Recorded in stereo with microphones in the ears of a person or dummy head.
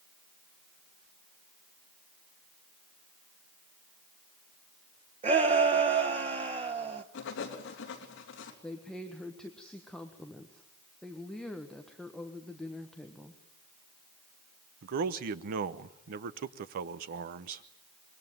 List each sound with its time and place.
5.2 s a shout: 30° right (ahead or behind), 1.2 m
7.1 s writing: 60° left (ahead or behind), 3.5 m
8.6 s a woman speaking: centre (ahead or behind), 1.5 m
14.8 s a man speaking: 55° right (ahead or behind), 0.9 m